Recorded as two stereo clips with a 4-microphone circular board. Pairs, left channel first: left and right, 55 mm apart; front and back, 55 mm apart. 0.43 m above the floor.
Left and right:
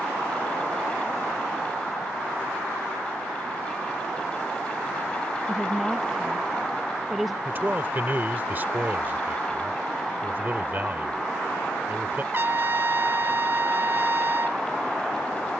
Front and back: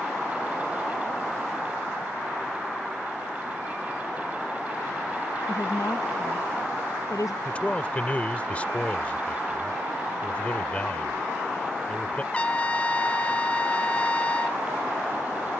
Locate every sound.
5.5 s a woman speaking: straight ahead
7.5 s a man speaking: 55° right
12.3 s a trumpet: 60° right